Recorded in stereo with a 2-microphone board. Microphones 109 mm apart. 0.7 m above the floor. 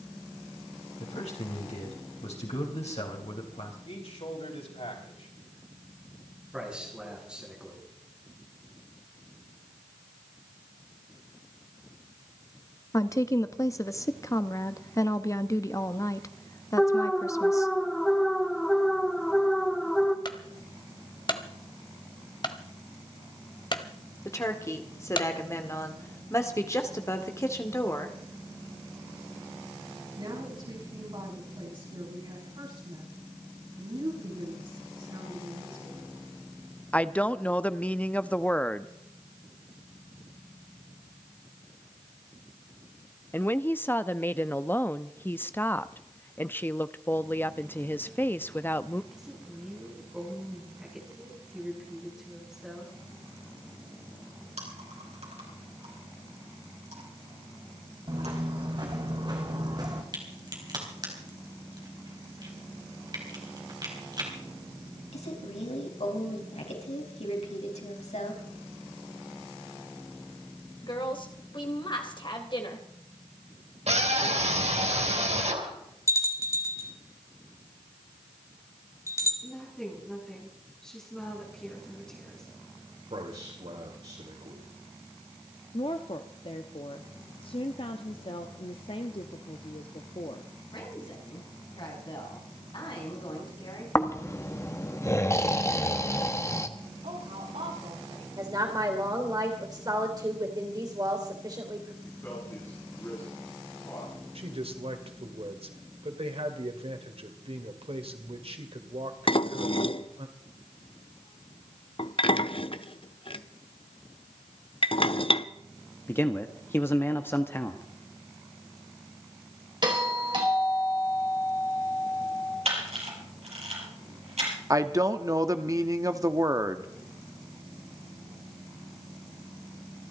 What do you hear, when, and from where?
1.0 s a man speaking: 80° left, 3.5 m
3.9 s a man speaking: 70° left (ahead or behind), 5 m
6.5 s a man speaking: 10° right (ahead or behind), 7 m
12.9 s a woman speaking: 30° left (ahead or behind), 0.9 m
16.8 s an alarm: 5° left (ahead or behind), 1.2 m
20.2 s a clunk: 45° left (ahead or behind), 1.3 m
24.2 s a woman speaking: 25° left (ahead or behind), 1.9 m
30.2 s a woman speaking: 45° right (ahead or behind), 6 m
36.9 s a woman speaking: 10° left (ahead or behind), 0.6 m
43.3 s a woman speaking: 20° left (ahead or behind), 0.5 m
49.1 s a woman speaking: 5° right (ahead or behind), 8.5 m
54.6 s chewing: 80° right, 5 m
58.1 s footsteps: 40° right (ahead or behind), 3.5 m; by 60.0 s 35° right (ahead or behind), 2 m
60.1 s a crack: 40° right (ahead or behind), 4 m
65.1 s a woman speaking: 80° left, 5 m
70.8 s a woman speaking: 45° left (ahead or behind), 3 m
73.9 s a scream: 80° right, 2.5 m
76.1 s a bell: 25° left (ahead or behind), 2.5 m
79.4 s a woman speaking: 5° left (ahead or behind), 7.5 m
83.1 s a man speaking: 70° right (ahead or behind), 3.5 m
85.7 s a woman speaking: 50° left (ahead or behind), 1.0 m
90.7 s a woman speaking: 50° left (ahead or behind), 5 m
94.0 s snoring: 25° left (ahead or behind), 0.9 m
97.0 s a woman speaking: 80° right, 6 m
98.4 s a woman speaking: 35° right (ahead or behind), 3 m
102.0 s a man speaking: 25° left (ahead or behind), 5.5 m
104.3 s a man speaking: 60° right (ahead or behind), 2 m
109.3 s dishes clattering: 55° left (ahead or behind), 0.6 m
116.1 s a man speaking: 20° left (ahead or behind), 0.9 m
119.8 s a doorbell: 45° right (ahead or behind), 4 m
122.7 s a camera shutter: 70° right (ahead or behind), 6.5 m
124.7 s a woman speaking: 30° right (ahead or behind), 1.0 m